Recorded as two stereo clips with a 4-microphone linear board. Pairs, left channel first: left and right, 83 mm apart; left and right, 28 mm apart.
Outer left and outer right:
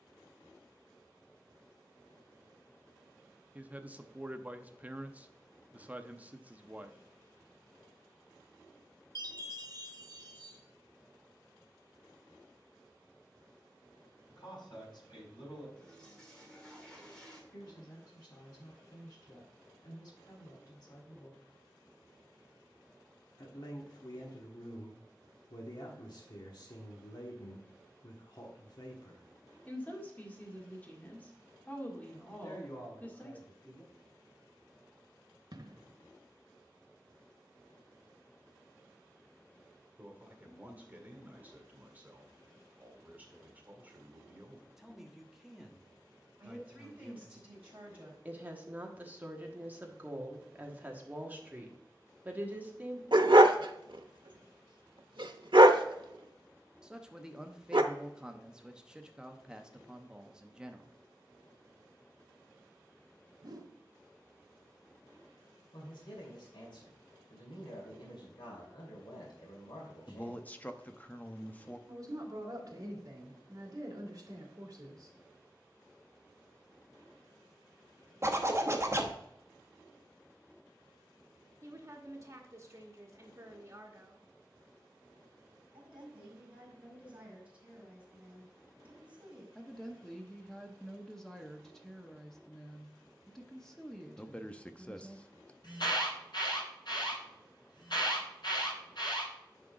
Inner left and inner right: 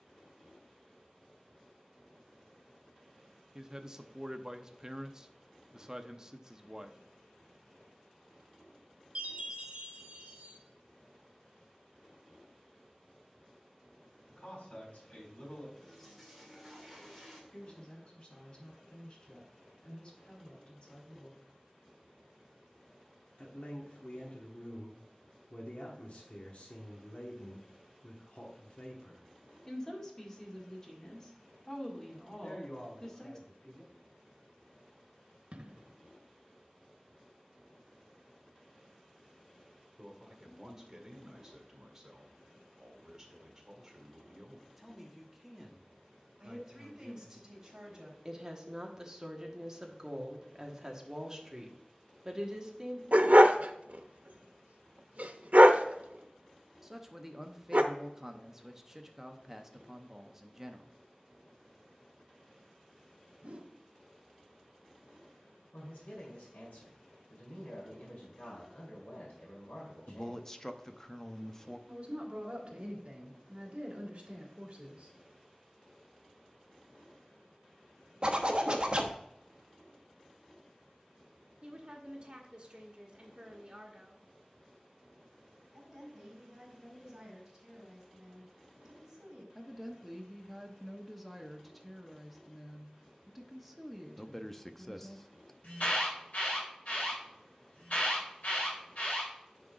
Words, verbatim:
His head is supported by his parents. Beside him sits his wife. The Cossacks paid little attention. Here's his exercise not finished yet, and his pen left inside the book. At length we entered a room where the atmosphere seemed laden with hot vapor. In some species of the genus, probably in all, there you are, the sex... So if I can once get in, I said to myself, all risk of expulsion will be over. Tell me if you can. I have three things to take charge of. It has not the sordidness of gold, as has Wall Street, but it is the... Such were the unfavorable comments which Chichikov passed upon balls in general. Well, his hitting is answered. The demeanor of the image of God underwent a remarkable change. A bullet struck the colonel in the forehead. I was not brought up to anything, and I did understand forces. He would have them attack the strangers and burn the Argo. Evidently, he had no desire to terrorize the man. To conciliate. Evidently, he had no desire to terrorize the man, but to conciliate. No better success.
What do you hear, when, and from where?
3.5 s a man speaking: 20° right (ahead or behind), 0.6 m
9.2 s a chime: 60° right (ahead or behind), 1.4 m
14.3 s a man speaking: 70° left (ahead or behind), 4 m
15.8 s a toilet flushing: 5° left (ahead or behind), 2.5 m
17.5 s a woman speaking: 50° left (ahead or behind), 4 m
23.4 s a man speaking: 60° left (ahead or behind), 1.2 m
29.7 s a woman speaking: 20° left (ahead or behind), 1.9 m
32.4 s a man speaking: 55° left (ahead or behind), 4 m
35.5 s an explosion: 55° right (ahead or behind), 0.8 m
40.0 s a man speaking: 20° right (ahead or behind), 1.7 m
44.8 s a man speaking: 5° right (ahead or behind), 1.1 m
46.4 s a woman speaking: 25° right (ahead or behind), 3.5 m
48.2 s a woman speaking: 25° right (ahead or behind), 1.3 m
53.1 s a dog barking: 75° right (ahead or behind), 0.7 m
56.8 s a man speaking: 10° right (ahead or behind), 0.7 m
63.4 s a whoosh: 60° right (ahead or behind), 0.9 m
65.7 s a man speaking: 75° left (ahead or behind), 2.5 m
70.1 s a man speaking: 20° left (ahead or behind), 0.7 m
71.9 s a woman speaking: 50° right (ahead or behind), 2.5 m
78.2 s a zipper: 35° right (ahead or behind), 1.0 m
81.6 s a woman speaking: 35° right (ahead or behind), 1.0 m
85.7 s a woman speaking: 15° right (ahead or behind), 4 m
89.5 s a woman speaking: 5° left (ahead or behind), 0.8 m
94.2 s a man speaking: 15° left (ahead or behind), 0.5 m
95.6 s an alarm: 70° left (ahead or behind), 3 m